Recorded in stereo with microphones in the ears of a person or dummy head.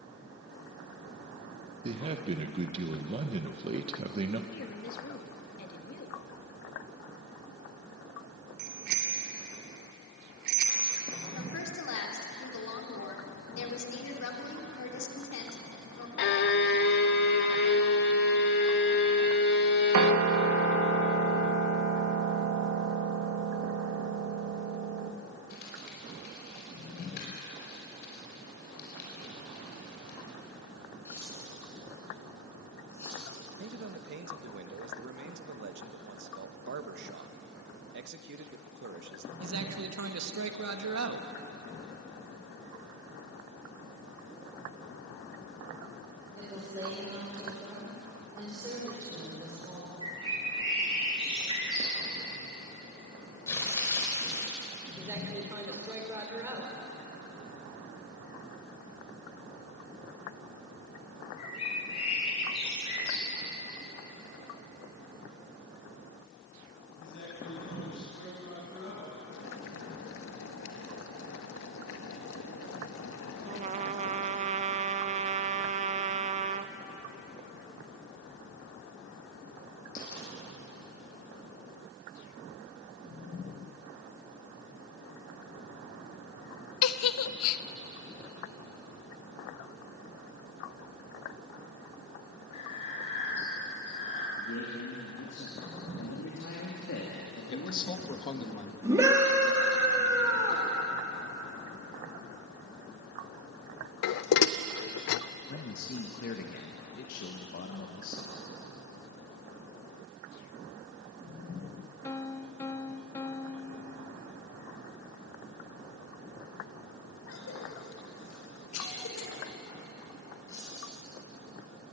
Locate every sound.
1.8 s a man speaking: 35° right (ahead or behind), 0.8 m
4.5 s a woman speaking: 50° left (ahead or behind), 2.0 m
8.6 s a bicycle bell: 55° right (ahead or behind), 2.5 m
11.3 s a woman speaking: 85° left, 3 m
16.2 s a violin: 55° left (ahead or behind), 0.7 m
19.9 s a piano: 85° right, 1.2 m
25.5 s crumpling: 55° left (ahead or behind), 5 m
31.1 s tearing paper: 10° left (ahead or behind), 7.5 m
33.6 s a man speaking: 55° right (ahead or behind), 1.0 m
39.4 s a man speaking: 80° right, 1.7 m
46.4 s a woman speaking: 20° right (ahead or behind), 4.5 m
50.0 s a bird: 20° right (ahead or behind), 9.5 m
53.5 s tearing paper: 15° left (ahead or behind), 4 m
55.0 s a man speaking: 15° right (ahead or behind), 4 m
61.4 s a bird: 35° left (ahead or behind), 6.5 m
67.0 s a man speaking: 60° left (ahead or behind), 7.5 m
69.3 s boiling: 70° left (ahead or behind), 1.6 m
73.5 s a trumpet: 30° right (ahead or behind), 0.5 m
80.0 s a dropped coin: 45° left (ahead or behind), 4.5 m
86.8 s a giggle: 85° left, 0.6 m
92.5 s breathing: 35° left (ahead or behind), 4 m
94.4 s a man speaking: 60° left (ahead or behind), 3 m
97.5 s a man speaking: 25° left (ahead or behind), 1.4 m
98.8 s a scream: 20° right (ahead or behind), 2.5 m
104.0 s dishes clattering: 60° left (ahead or behind), 0.5 m
105.5 s a man speaking: 50° left (ahead or behind), 1.2 m
112.0 s a piano: 15° left (ahead or behind), 0.6 m
117.3 s a cough: 85° left, 4.5 m
120.5 s keys jangling: 20° left (ahead or behind), 7 m